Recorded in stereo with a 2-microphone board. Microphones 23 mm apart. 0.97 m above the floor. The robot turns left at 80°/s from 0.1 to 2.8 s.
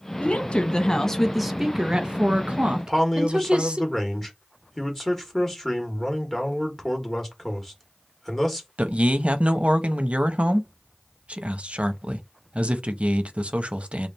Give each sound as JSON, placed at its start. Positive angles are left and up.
{"t": 0.2, "sound": "a woman speaking", "azimuth_deg": 95, "distance_m": 0.9}
{"t": 2.8, "sound": "a man speaking", "side_deg": 15, "distance_m": 1.5}
{"t": 8.8, "sound": "a man speaking", "side_deg": -70, "distance_m": 0.6}